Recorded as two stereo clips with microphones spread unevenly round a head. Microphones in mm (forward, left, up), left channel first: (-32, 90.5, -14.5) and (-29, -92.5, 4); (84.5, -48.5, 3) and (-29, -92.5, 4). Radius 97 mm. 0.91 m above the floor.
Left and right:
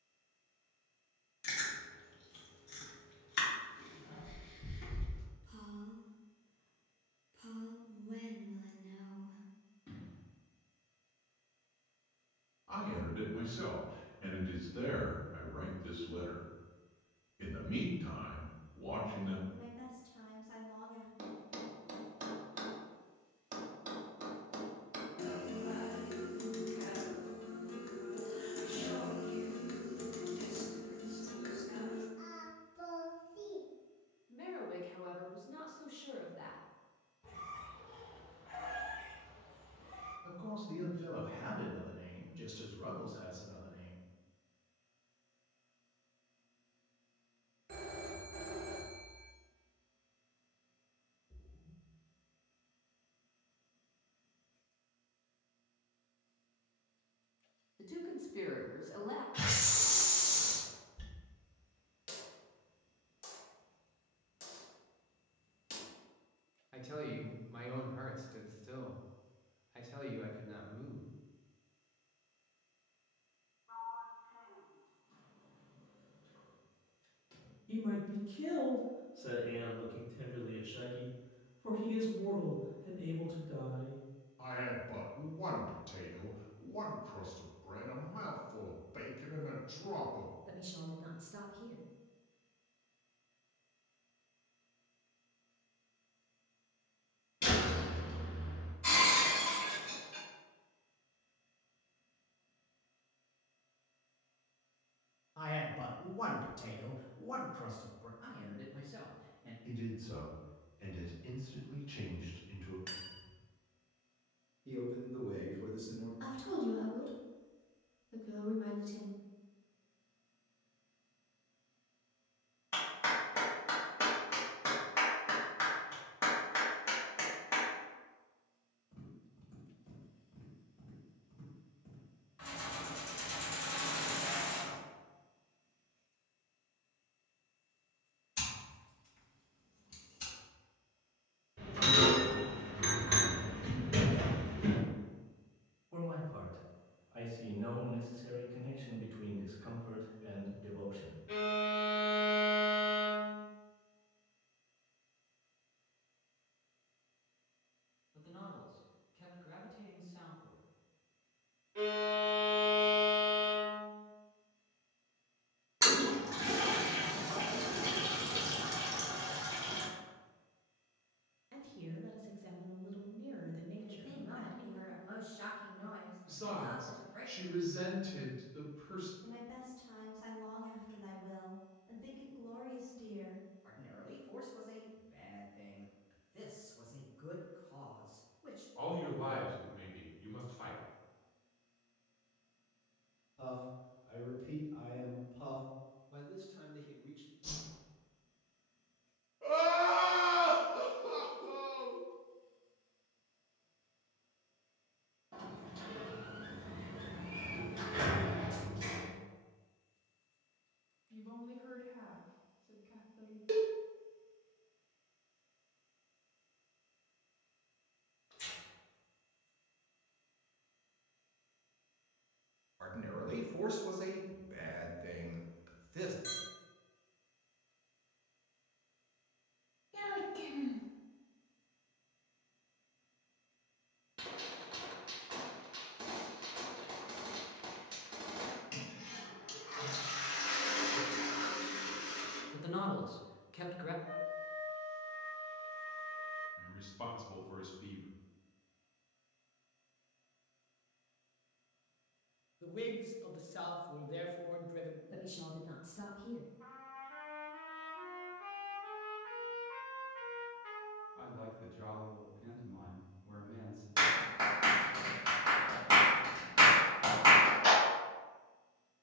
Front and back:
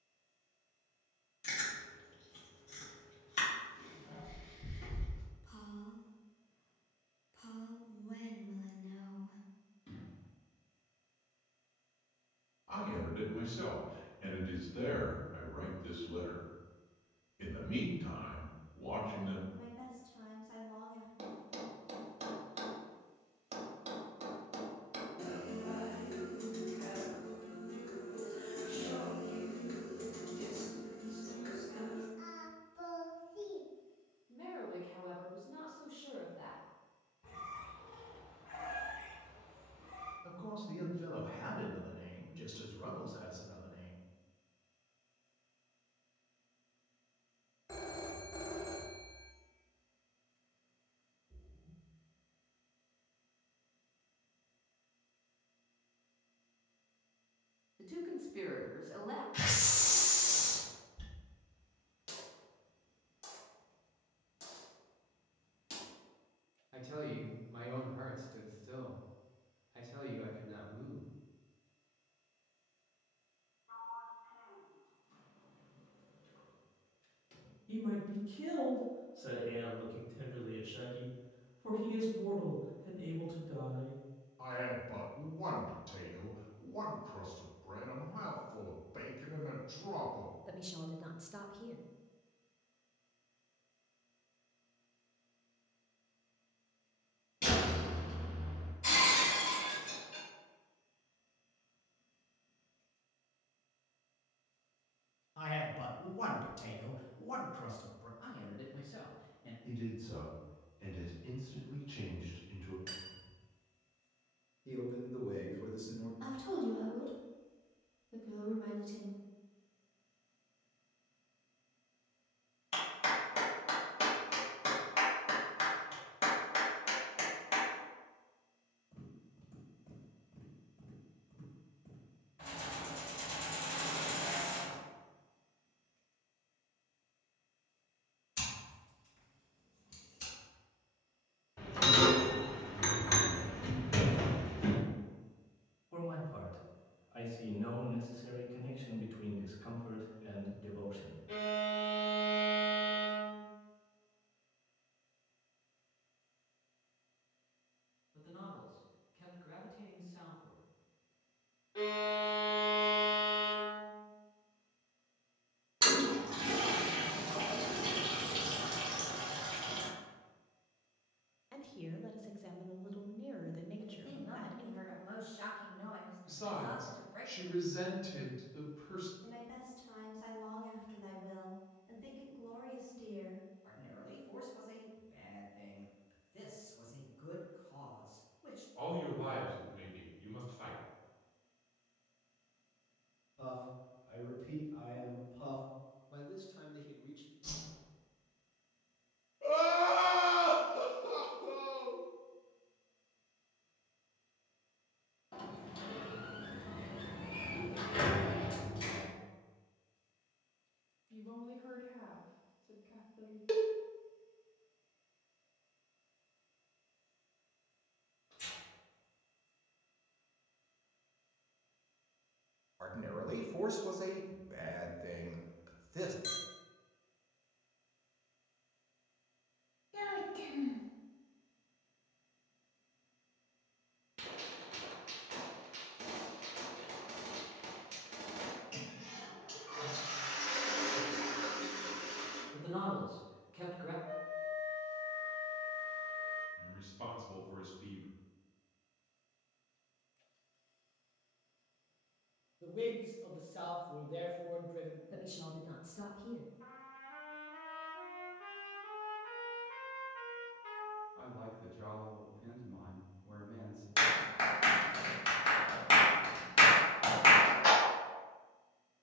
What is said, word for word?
Paul, Paul, when will I know? I entered it myself, and it is there I write this letter. In the meantime, watching them. My best times I long after. Apple seed. Merriwick, however, was not so sure of that. Of course, the young fellow had another name, just as Ruggles has another name. The two conspirators elaborated. I tell you, my own heart stood still. I tell you, I could not move. "He might be killed," said Anne, looking tenderly at Shaggy, "for he is mortal and able to die." I had but one potato, one crust of bread, a mouthful of bacon, and a drop of... But Michel did not stop here. I had but one potato, one crust of bread. I entered it myself, and... He did so, and it instantly changed into a... He opened the way for the Senor... I've told you, Harold. The girl reminded him. For my part, I see no necessary connection between discomfort and devotion. But the Nautilus kept gravitating southward. And here, let us examine a little nearer the nature of that air. A most shocking noise. Besides, she resented the person. In my best times, I long after thy will, and think it glorious dear. Ordinarily, force was a bad thing. But this was a good cause, which... All your lives it may be, you must fight. Puff. I repeat, I am Puff. By this time, they had reached... Oh! You've only heard half, said Kathleen. Ordinarily, force was a bad thing, but this... Your turn. But the Nautilus kept gra- and responsible for his fever. The Whigs of the South were therefore driven... But Michel did not stop here. I like the jowl of a pantomime where a man's...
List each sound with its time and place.
1.4 s chewing: 55° left, 0.7 m
5.4 s a woman speaking: 45° right, 1.0 m
9.9 s an explosion: 15° left, 1.4 m
12.7 s a man speaking: 30° left, 1.6 m
19.5 s a woman speaking: 45° left, 1.6 m
21.2 s a thud: 135° right, 0.6 m
25.2 s a guitar: 95° left, 0.6 m
32.2 s singing: 15° left, 1.4 m
34.3 s a woman speaking: 85° left, 0.9 m
37.2 s a squeak: 25° left, 1.8 m
40.2 s a man speaking: 30° right, 1.0 m
47.7 s a phone ringing: 40° right, 0.5 m
51.3 s a splash: 150° left, 0.6 m
57.8 s a woman speaking: 115° left, 0.5 m
59.3 s a hiss: 10° left, 0.6 m
61.0 s a dropped coin: 50° left, 1.0 m
66.7 s a man speaking: straight behind, 0.7 m
73.7 s a sliding door: 20° left, 0.7 m
77.7 s a man speaking: 40° left, 1.8 m
84.4 s a man speaking: 55° left, 0.8 m
90.5 s a woman speaking: 75° right, 0.6 m
97.4 s a door slam: 50° left, 1.0 m
98.8 s breaking glass: 5° left, 1.5 m
105.4 s a man speaking: 25° left, 0.6 m
108.2 s a man speaking: 15° right, 0.6 m
109.6 s a man speaking: 65° left, 1.4 m
112.9 s cutlery clinking: 175° left, 0.7 m
114.7 s a man speaking: 35° right, 1.1 m
116.2 s a woman speaking: 85° left, 1.5 m
122.7 s a clap: 20° left, 0.9 m
128.9 s tapping: 35° left, 1.5 m
132.4 s keys jangling: 70° left, 1.3 m
138.4 s scissors: 35° left, 1.3 m
141.6 s a bell: 45° right, 1.2 m
145.9 s a man speaking: 10° right, 1.1 m
151.3 s a violin: 60° left, 0.7 m
158.1 s a man speaking: 25° left, 1.8 m
161.8 s a violin: 35° right, 0.7 m
165.8 s a toilet flushing: 160° right, 0.6 m
171.5 s a woman speaking: 60° right, 0.7 m
173.8 s a woman speaking: 15° left, 0.9 m
176.3 s a woman speaking: 40° right, 1.4 m
179.2 s a woman speaking: 20° left, 1.6 m
183.6 s a man speaking: straight ahead, 1.0 m
188.8 s a man speaking: 20° left, 1.6 m
193.4 s a man speaking: 30° left, 1.7 m
196.1 s a man speaking: 25° right, 0.7 m
197.4 s a whoosh: 30° left, 1.0 m
199.4 s crying: straight ahead, 0.7 m
205.3 s a sliding door: 20° right, 0.6 m
211.1 s a woman speaking: 45° left, 1.1 m
213.5 s a cowbell: 60° right, 0.6 m
218.3 s tearing paper: 55° left, 1.1 m
222.8 s a man speaking: 100° right, 0.6 m
226.2 s a clink: 15° left, 0.5 m
229.9 s a child speaking: 30° left, 0.7 m
234.2 s a gunshot: 155° right, 0.5 m
238.7 s a toilet flushing: 120° left, 0.8 m
242.5 s a man speaking: 120° left, 0.6 m
244.0 s a flute: 95° left, 1.1 m
246.6 s a man speaking: 150° left, 0.7 m
252.6 s a man speaking: 75° left, 0.5 m
255.1 s a woman speaking: 40° left, 0.9 m
256.6 s a trumpet: straight ahead, 1.1 m
261.1 s a man speaking: 85° left, 1.4 m
264.0 s a clap: 20° right, 1.0 m
267.6 s a clap: 35° left, 1.5 m